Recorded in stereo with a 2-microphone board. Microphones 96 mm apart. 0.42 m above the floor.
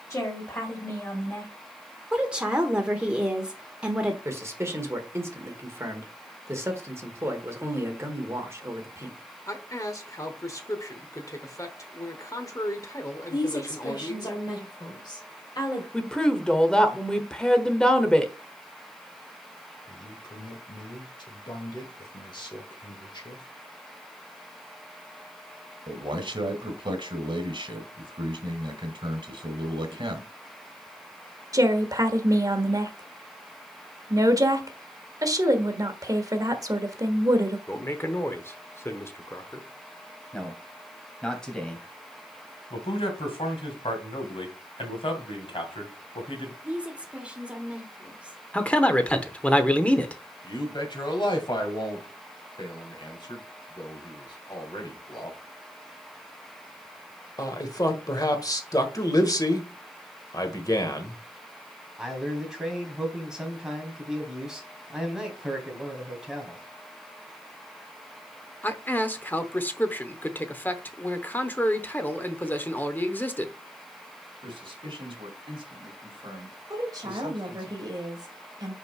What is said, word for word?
Jerry patted me on the neck. What a child lover he is, and what a... Her suspicions were instantly confirmed. The substance employed was only a gummy wash over the paint. I asked how prescription could take effect when a contrary title and These expressions are metaphors. Alec... We proved all that when we pared them down a bit. Will you permit me to bind it with my silk handkerchief? But why should I perplex your ladyship with reasoning that can turn to so little account? Jerry patted me on the neck. No, Jack, a shilling would not pay for that sort of thing, would it? Don't make a noise, said Mister Crocker. No, not today. Laputa performed his part nobly, and without being captured, or he did... These expressions are metaphors. How can I repent it, when I really mean it? You bet your life I won't, Phelan answered, though he was already bluff. Uh, I thought perhaps Doctor Livesey, I began. I learned the trade, hoping sometime to be of use. I am night clerk at one of the hotels. I asked how prescription could take effect when a contrary title and possession already existed. Her suspicions were instantly confirmed. What a child lover he is.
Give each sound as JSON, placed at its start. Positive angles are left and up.
{"t": 0.1, "sound": "a woman speaking", "side_deg": 30, "distance_m": 2.0}
{"t": 2.1, "sound": "a woman speaking", "side_deg": -10, "distance_m": 1.0}
{"t": 4.2, "sound": "a man speaking", "side_deg": -30, "distance_m": 1.6}
{"t": 9.5, "sound": "a man speaking", "side_deg": 35, "distance_m": 1.1}
{"t": 13.3, "sound": "a woman speaking", "side_deg": 45, "distance_m": 1.7}
{"t": 15.9, "sound": "a woman speaking", "side_deg": 10, "distance_m": 1.0}
{"t": 19.9, "sound": "a man speaking", "side_deg": 50, "distance_m": 1.5}
{"t": 25.9, "sound": "a man speaking", "side_deg": -55, "distance_m": 1.6}
{"t": 31.5, "sound": "a woman speaking", "side_deg": -35, "distance_m": 1.1}
{"t": 37.7, "sound": "a man speaking", "side_deg": 25, "distance_m": 0.9}
{"t": 40.3, "sound": "a man speaking", "side_deg": 10, "distance_m": 2.5}
{"t": 42.7, "sound": "a man speaking", "side_deg": 70, "distance_m": 2.0}
{"t": 46.6, "sound": "a woman speaking", "side_deg": -10, "distance_m": 1.5}
{"t": 48.5, "sound": "a man speaking", "side_deg": 15, "distance_m": 0.8}
{"t": 50.4, "sound": "a man speaking", "side_deg": 50, "distance_m": 2.5}
{"t": 57.4, "sound": "a man speaking", "side_deg": 40, "distance_m": 1.4}
{"t": 62.0, "sound": "a man speaking", "side_deg": -5, "distance_m": 2.5}
{"t": 68.6, "sound": "a man speaking", "side_deg": 20, "distance_m": 0.7}
{"t": 74.4, "sound": "a man speaking", "side_deg": -50, "distance_m": 2.5}
{"t": 76.7, "sound": "a woman speaking", "side_deg": -40, "distance_m": 1.7}